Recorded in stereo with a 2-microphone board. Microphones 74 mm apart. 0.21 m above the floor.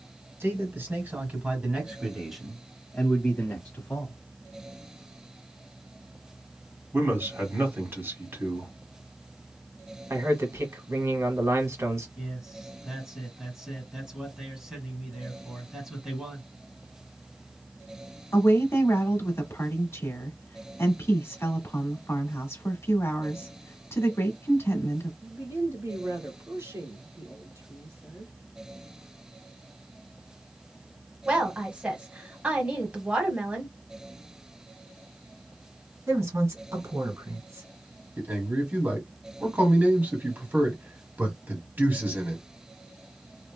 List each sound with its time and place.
0.4 s a man speaking: 35° right (ahead or behind), 1.7 m; by 4.2 s 30° left (ahead or behind), 1.6 m
6.9 s a man speaking: 35° right (ahead or behind), 1.9 m
10.1 s a man speaking: 40° right (ahead or behind), 1.4 m
12.2 s a man speaking: 10° right (ahead or behind), 1.6 m
18.3 s a woman speaking: 35° left (ahead or behind), 1.4 m
25.2 s a woman speaking: 40° right (ahead or behind), 1.9 m
31.2 s a woman speaking: 15° right (ahead or behind), 1.3 m
36.1 s a woman speaking: 40° right (ahead or behind), 2 m
38.2 s a man speaking: 25° right (ahead or behind), 1.3 m